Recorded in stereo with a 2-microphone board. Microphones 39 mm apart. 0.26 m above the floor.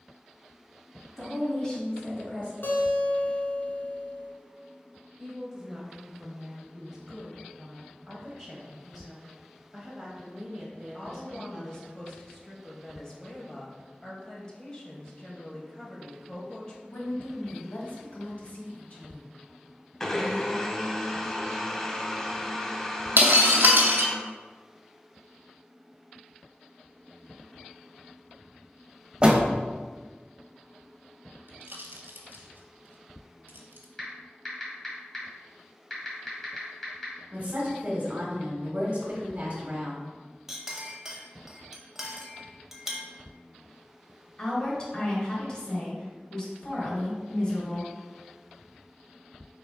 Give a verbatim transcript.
"Animation," said the president. "Evil does not come from man who is good," replied Arthur Che himself. "I have acted leniently at this point on this coastal strip of Venezuela. Our plantations generally covered with cocoa trees. When we meet, let us be glad to see each other." With such a fit as on him, the word is quickly passed around. Albert, I am happy to say, was thoroughly miserable.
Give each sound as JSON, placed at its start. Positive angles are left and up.
{"t": 1.2, "sound": "a woman speaking", "side_deg": 10, "distance_m": 1.8}
{"t": 2.6, "sound": "a guitar", "side_deg": 70, "distance_m": 1.1}
{"t": 5.2, "sound": "a woman speaking", "side_deg": -15, "distance_m": 1.0}
{"t": 8.1, "sound": "a woman speaking", "side_deg": 0, "distance_m": 1.1}
{"t": 10.9, "sound": "a woman speaking", "side_deg": 25, "distance_m": 1.1}
{"t": 16.9, "sound": "a woman speaking", "side_deg": 45, "distance_m": 1.4}
{"t": 20.0, "sound": "a blender", "side_deg": 15, "distance_m": 0.5}
{"t": 23.2, "sound": "breaking glass", "side_deg": -75, "distance_m": 0.8}
{"t": 29.2, "sound": "a door slam", "side_deg": -25, "distance_m": 0.8}
{"t": 31.5, "sound": "a pop", "side_deg": -80, "distance_m": 1.0}
{"t": 34.0, "sound": "typing on a keyboard", "side_deg": 15, "distance_m": 1.8}
{"t": 37.3, "sound": "a woman speaking", "side_deg": -30, "distance_m": 1.3}
{"t": 40.5, "sound": "a clink", "side_deg": -10, "distance_m": 0.7}
{"t": 44.4, "sound": "a woman speaking", "side_deg": 25, "distance_m": 1.7}